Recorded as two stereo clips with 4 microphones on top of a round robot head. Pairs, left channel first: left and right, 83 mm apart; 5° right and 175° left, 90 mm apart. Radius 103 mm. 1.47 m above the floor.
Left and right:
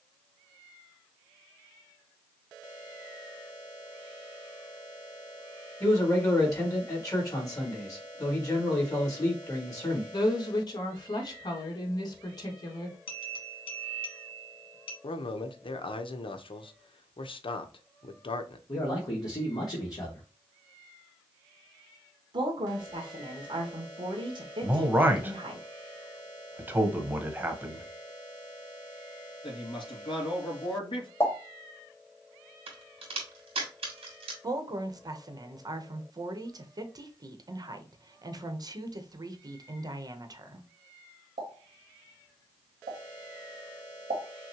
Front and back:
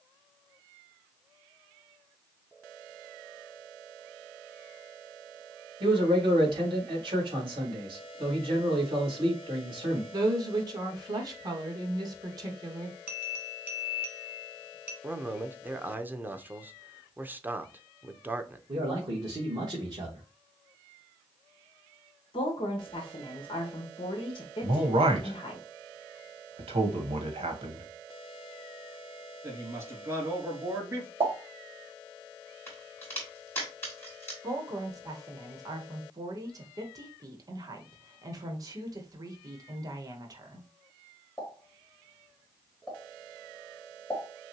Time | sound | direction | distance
5.8 | a man speaking | 140° left | 2.5 m
10.1 | a woman speaking | 130° left | 1.6 m
13.1 | a bell | 105° left | 1.7 m
15.0 | a man speaking | 105° left | 0.8 m
18.7 | a man speaking | 130° left | 1.5 m
22.3 | a woman speaking | 50° right | 1.5 m
24.6 | a man speaking | 160° right | 1.2 m
29.4 | a woman speaking | 115° left | 2.5 m
31.2 | a pop | 150° left | 2 m
32.7 | a crack | 75° right | 2.5 m
34.4 | a woman speaking | 135° right | 1.0 m
41.4 | a pop | 80° right | 1.9 m